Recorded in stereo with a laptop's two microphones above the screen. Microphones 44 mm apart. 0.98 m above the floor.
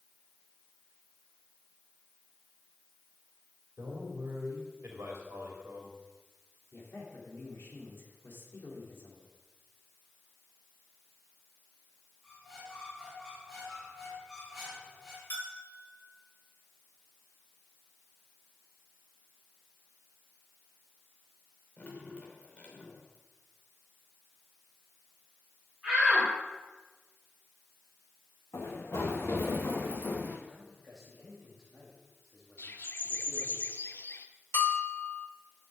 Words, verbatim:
Don't worry, advised Polychrome. The effect of the new machines was speedily visible.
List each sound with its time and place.
3.8 s a man speaking: 65° right (ahead or behind), 2.5 m
6.7 s a man speaking: 60° left (ahead or behind), 3 m
12.2 s a squeak: centre (ahead or behind), 6 m
15.3 s a bell: 40° left (ahead or behind), 1.6 m
21.8 s dripping: 30° left (ahead or behind), 3 m
25.8 s a shout: 10° right (ahead or behind), 7 m
28.5 s running footsteps: 70° left (ahead or behind), 5 m; by 30.4 s 50° left (ahead or behind), 2.5 m
30.5 s a man speaking: 5° right (ahead or behind), 2 m
32.6 s a bird: 55° left (ahead or behind), 0.9 m
34.5 s a bell: 50° left (ahead or behind), 1.3 m